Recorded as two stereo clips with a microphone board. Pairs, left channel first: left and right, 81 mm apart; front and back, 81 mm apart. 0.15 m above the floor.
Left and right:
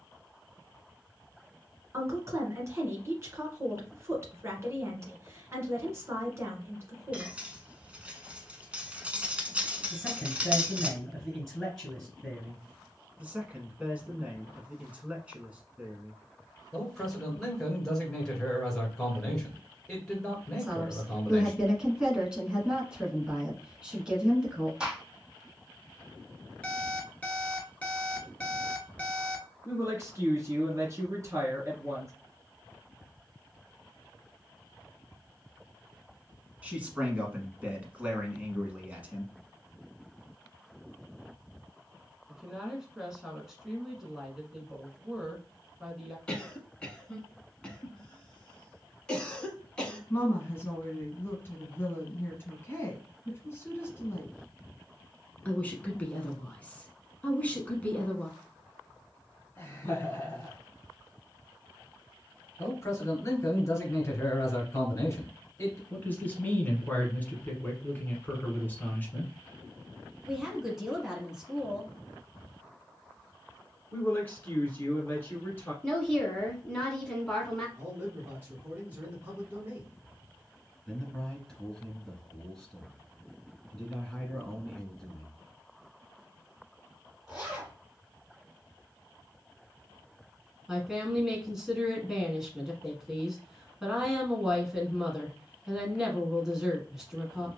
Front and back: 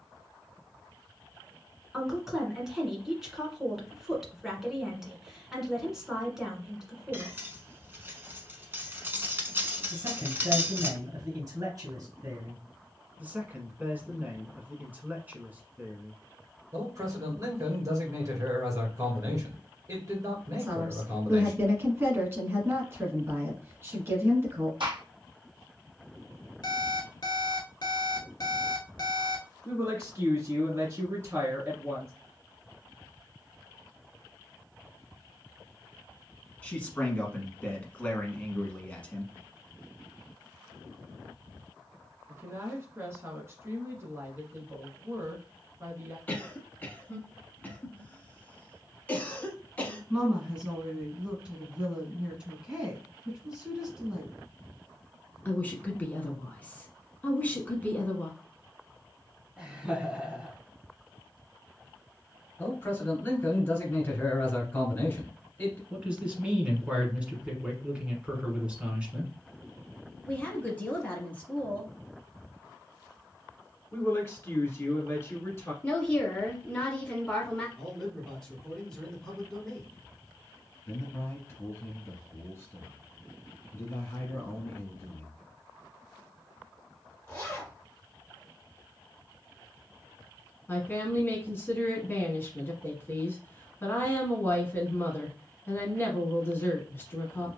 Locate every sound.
1.9 s a woman speaking: 100° right, 1.4 m
7.1 s cutlery clinking: 150° right, 0.7 m
9.9 s a man speaking: 170° left, 2 m
13.2 s a man speaking: 145° right, 1.1 m
16.7 s a man speaking: 170° left, 1.9 m
20.6 s a woman speaking: 160° right, 1.4 m
24.8 s a gunshot: 170° right, 1.5 m
26.6 s an alarm clock: 20° left, 0.9 m
29.6 s a woman speaking: 125° right, 2 m
36.6 s a man speaking: 45° right, 1.1 m
42.3 s a woman speaking: 170° right, 1.3 m
46.3 s a cough: 30° left, 1.1 m
50.1 s a woman speaking: 115° left, 1.7 m
55.5 s a woman speaking: 40° left, 1.1 m
59.6 s laughter: 115° left, 1.1 m
62.6 s a man speaking: 55° left, 1.5 m
65.9 s a man speaking: 125° left, 1.3 m
70.2 s a woman speaking: 20° right, 1.5 m
73.9 s a woman speaking: 35° left, 1.5 m
75.8 s a woman speaking: 30° left, 1.6 m
77.8 s a man speaking: 70° right, 1.5 m
80.9 s a man speaking: 15° left, 1.8 m
87.3 s a zipper: 25° right, 1.9 m
90.7 s a woman speaking: 15° right, 1.3 m